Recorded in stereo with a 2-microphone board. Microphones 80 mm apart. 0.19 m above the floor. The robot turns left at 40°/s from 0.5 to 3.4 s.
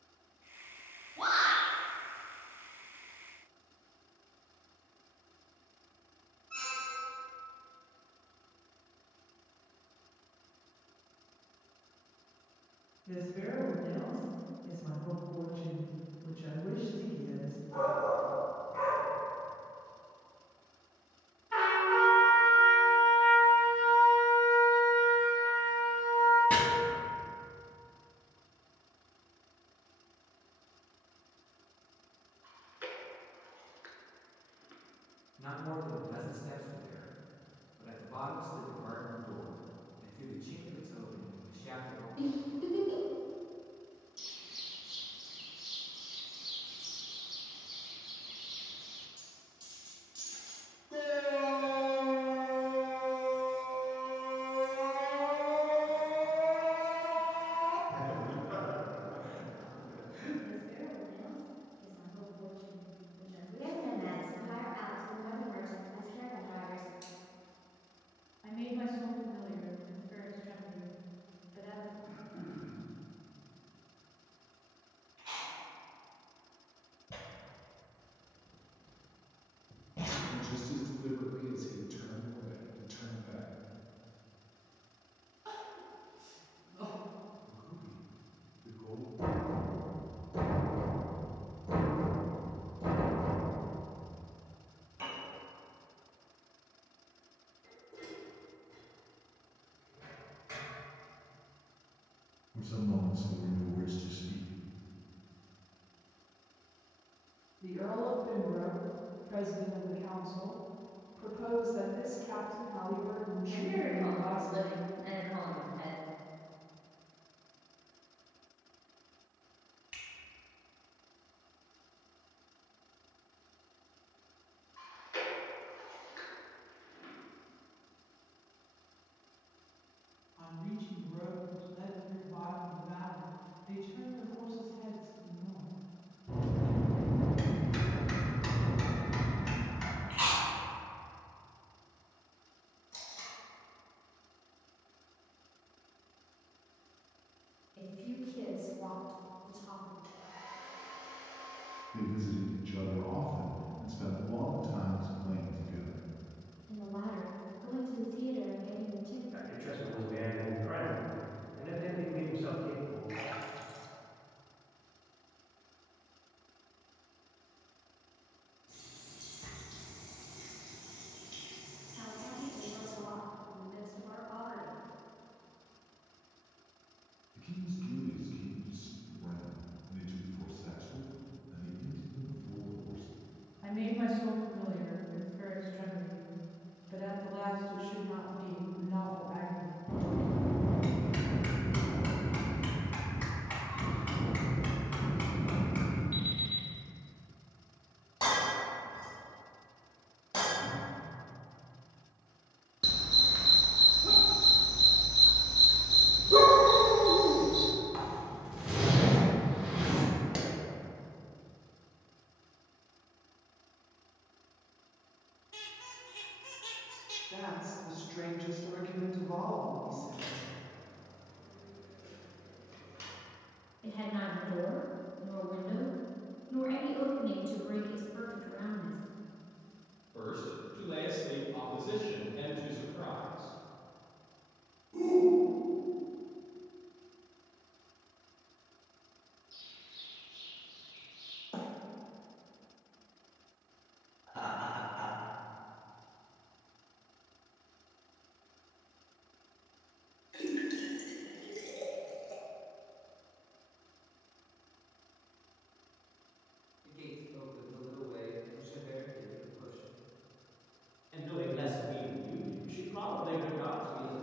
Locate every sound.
1.2 s a shout: centre (ahead or behind), 1.6 m; by 1.7 s 15° right (ahead or behind), 1.6 m
6.5 s a squeak: 15° left (ahead or behind), 0.6 m
13.1 s a woman speaking: 25° left (ahead or behind), 1.4 m
17.7 s a shout: 60° left (ahead or behind), 1.8 m
21.5 s a trumpet: 15° left (ahead or behind), 1.3 m
26.5 s chopping: 20° left (ahead or behind), 0.7 m
32.4 s chewing: 30° right (ahead or behind), 0.6 m
35.4 s a man speaking: 25° left (ahead or behind), 1.6 m
42.2 s a giggle: 30° right (ahead or behind), 1.2 m
44.2 s a bird: 5° right (ahead or behind), 0.6 m
49.2 s a dropped coin: 70° right (ahead or behind), 1.5 m
50.9 s a shout: 25° left (ahead or behind), 1.4 m
57.9 s laughter: 5° right (ahead or behind), 1.2 m
60.4 s a woman speaking: 10° right (ahead or behind), 1.4 m
63.6 s a woman speaking: 55° left (ahead or behind), 1.9 m
67.0 s scissors: 65° left (ahead or behind), 1.4 m
68.4 s a woman speaking: 10° left (ahead or behind), 1.0 m
72.0 s throat clearing: 50° left (ahead or behind), 1.5 m
75.2 s chewing: 85° right, 1.7 m
77.1 s tearing paper: 35° left (ahead or behind), 0.9 m
80.3 s a man speaking: 5° left (ahead or behind), 1.1 m
85.5 s crying: 40° right (ahead or behind), 1.4 m
87.5 s a man speaking: 20° right (ahead or behind), 1.0 m
89.2 s knocking: 70° right (ahead or behind), 2.0 m
95.0 s a piano: 40° right (ahead or behind), 1.5 m
97.6 s dishes clattering: 45° right (ahead or behind), 1.4 m
102.5 s a man speaking: 55° left (ahead or behind), 2.0 m
107.6 s a woman speaking: 45° right (ahead or behind), 1.5 m
113.5 s a woman speaking: 50° right (ahead or behind), 1.7 m
119.9 s a finger snap: 20° right (ahead or behind), 0.8 m
124.8 s chewing: 45° left (ahead or behind), 1.7 m
130.4 s a woman speaking: 35° left (ahead or behind), 1.7 m
136.3 s a bell: 5° left (ahead or behind), 1.1 m
140.1 s chewing: 20° right (ahead or behind), 0.9 m
142.9 s tape being pulled: 40° left (ahead or behind), 1.2 m
147.8 s a woman speaking: 5° left (ahead or behind), 1.3 m
150.0 s a hair dryer: 25° right (ahead or behind), 1.4 m
151.9 s a man speaking: 5° right (ahead or behind), 1.0 m
156.7 s a woman speaking: 30° left (ahead or behind), 1.1 m
159.3 s a man speaking: 20° right (ahead or behind), 1.2 m
163.1 s a splash: 5° left (ahead or behind), 0.7 m
168.7 s a running tap: 70° right (ahead or behind), 1.9 m
171.9 s a woman speaking: 35° right (ahead or behind), 1.9 m
177.3 s a man speaking: 20° right (ahead or behind), 1.5 m
183.6 s a woman speaking: 5° right (ahead or behind), 1.4 m
189.9 s a bell: 20° left (ahead or behind), 0.8 m
196.1 s an alarm clock: 20° right (ahead or behind), 0.6 m
198.2 s breaking glass: 70° left (ahead or behind), 1.9 m
200.6 s a cupboard door: 45° right (ahead or behind), 0.7 m
202.8 s a dog barking: 70° right (ahead or behind), 0.6 m
207.9 s a zipper: 10° right (ahead or behind), 1.2 m
210.3 s a clap: 10° right (ahead or behind), 0.8 m
215.5 s a squeak: 55° left (ahead or behind), 0.9 m
217.3 s a woman speaking: 5° left (ahead or behind), 1.0 m
220.1 s dishes clattering: 35° right (ahead or behind), 1.2 m
223.8 s a woman speaking: 30° left (ahead or behind), 1.2 m
230.1 s a man speaking: 45° left (ahead or behind), 1.5 m
234.9 s a shout: 40° right (ahead or behind), 1.2 m
239.5 s a bird: 70° right (ahead or behind), 0.9 m
241.5 s a bird: 80° left, 1.3 m
244.3 s laughter: 25° right (ahead or behind), 1.8 m
250.3 s a splash: 65° left (ahead or behind), 0.6 m
256.8 s a man speaking: 30° right (ahead or behind), 1.2 m
261.1 s a man speaking: 25° left (ahead or behind), 1.2 m